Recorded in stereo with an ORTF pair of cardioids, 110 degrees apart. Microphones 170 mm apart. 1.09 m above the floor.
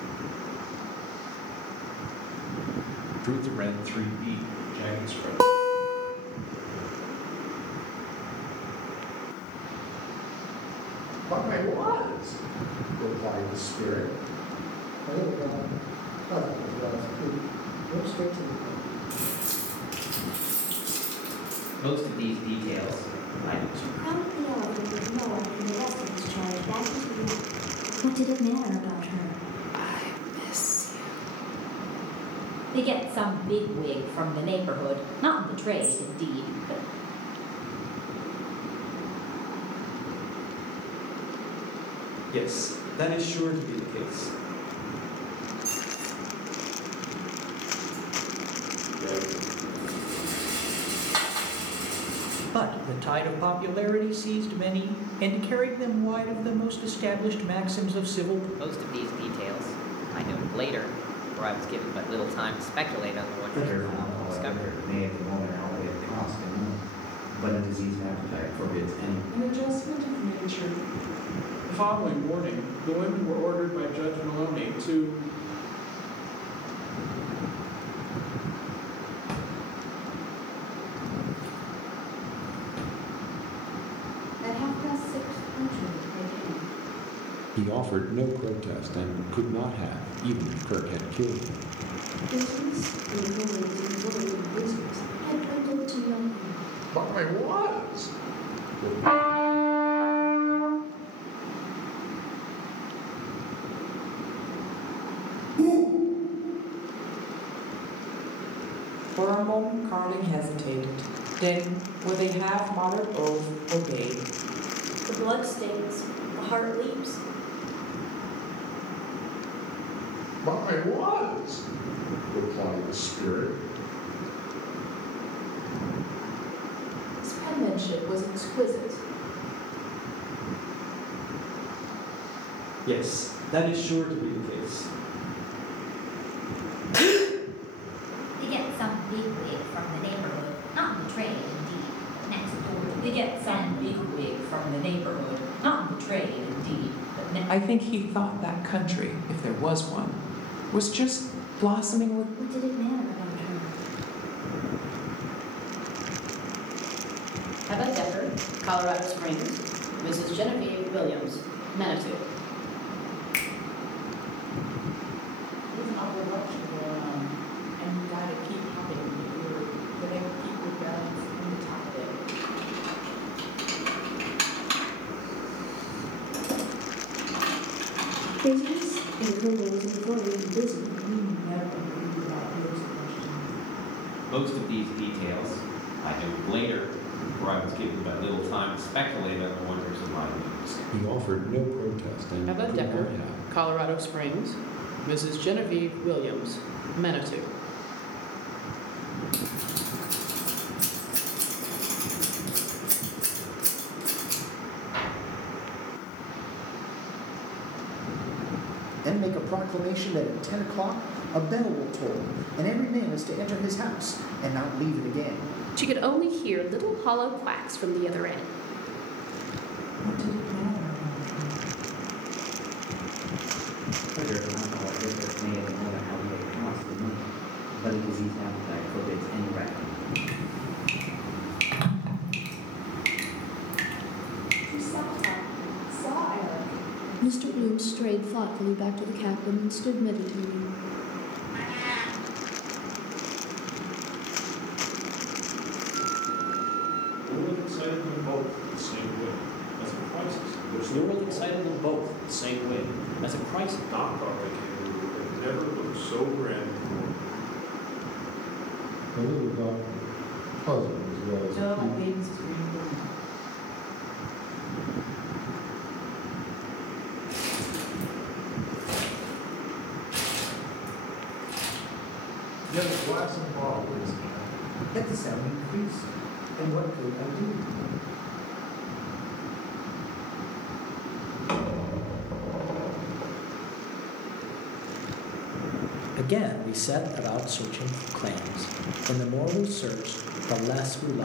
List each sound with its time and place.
3.2 s a man speaking: 20° left, 0.6 m; by 5.3 s 25° right, 3 m
5.4 s a guitar: 20° right, 0.5 m
11.3 s a man speaking: 25° right, 1.8 m
15.1 s a man speaking: 40° right, 2 m
19.1 s keys jangling: 40° right, 1.6 m
21.8 s a man speaking: 45° left, 1.3 m
23.7 s a woman speaking: 5° right, 2 m
28.0 s a woman speaking: 55° left, 0.8 m
29.7 s whispering: 50° left, 0.8 m
32.7 s a woman speaking: 30° right, 0.6 m
35.8 s a bird: 10° right, 2 m
42.3 s a man speaking: 65° left, 1.1 m
45.6 s a squeak: 10° right, 1.5 m
49.0 s a rattle: 20° right, 1.3 m
52.5 s a man speaking: 65° right, 0.7 m
58.6 s a man speaking: straight ahead, 0.6 m
63.5 s a man speaking: 15° right, 1.3 m
69.3 s a woman speaking: 25° right, 2.0 m
71.7 s a woman speaking: 5° right, 1.4 m
79.3 s a drawer: 5° right, 0.9 m
84.4 s a woman speaking: 15° right, 2.5 m
87.6 s a man speaking: 35° right, 0.6 m
92.3 s a woman speaking: 20° right, 1.3 m
96.9 s a man speaking: 70° right, 0.7 m
99.0 s a trumpet: 20° right, 2 m
105.6 s a shout: 10° right, 1.1 m
109.2 s a woman speaking: 25° right, 1.0 m
115.1 s a woman speaking: 35° right, 1.1 m
120.4 s a man speaking: 35° left, 1.3 m
127.2 s a woman speaking: 15° right, 1.5 m
132.9 s a man speaking: 25° right, 1.1 m
136.9 s a gasp: 15° left, 0.6 m
138.4 s a woman speaking: 45° left, 1.3 m
143.0 s a woman speaking: 30° right, 1.8 m
147.5 s a woman speaking: 30° left, 0.8 m
152.4 s a woman speaking: 25° right, 1.3 m
157.7 s a woman speaking: 5° right, 1.6 m
163.3 s a finger snap: 65° left, 0.9 m
165.7 s a woman speaking: 45° right, 1.7 m
172.3 s typing on a keyboard: 35° right, 1.9 m
178.4 s a woman speaking: 30° right, 1.8 m
181.0 s a woman speaking: 50° right, 1.3 m
184.3 s a man speaking: 35° left, 1.4 m
190.9 s a man speaking: 50° right, 0.7 m
192.5 s a woman speaking: 55° right, 0.6 m
199.3 s scissors: 20° right, 1.2 m
204.9 s an explosion: 20° right, 1.6 m
209.0 s a man speaking: 20° right, 0.6 m
215.8 s a woman speaking: 60° right, 0.5 m
220.0 s a woman speaking: 10° left, 1.9 m
224.1 s a man speaking: 5° left, 0.9 m
230.2 s dripping: 65° right, 0.8 m
234.7 s a woman speaking: 25° right, 1.5 m
237.2 s a woman speaking: 55° left, 0.6 m
241.5 s a cat meowing: 10° right, 0.8 m
245.9 s a flute: 40° right, 0.6 m
247.2 s a man speaking: 40° right, 1.6 m
250.9 s a man speaking: 50° left, 0.9 m
253.9 s a man speaking: 20° right, 1.3 m
259.1 s a man speaking: straight ahead, 2.5 m
261.5 s a woman speaking: 15° left, 1.2 m
267.3 s crumpling: 15° right, 1.5 m
272.7 s a man speaking: 15° right, 2 m
274.9 s a man speaking: 45° left, 1.2 m
281.5 s a squeak: 10° left, 0.8 m
286.2 s a man speaking: 65° left, 0.5 m